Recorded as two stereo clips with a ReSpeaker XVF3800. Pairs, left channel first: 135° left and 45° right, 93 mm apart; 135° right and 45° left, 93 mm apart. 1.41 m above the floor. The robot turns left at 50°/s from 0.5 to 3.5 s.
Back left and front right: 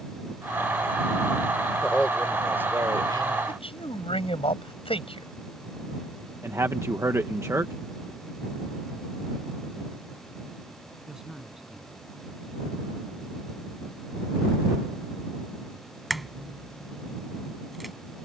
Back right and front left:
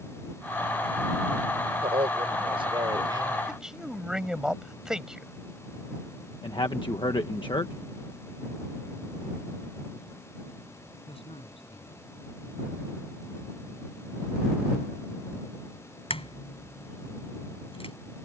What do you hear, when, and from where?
1.8 s a man speaking: 60° left; by 3.4 s 15° right
3.5 s a man speaking: 130° left
6.4 s a man speaking: 105° right
11.1 s a man speaking: 130° right
16.1 s a crack: 135° right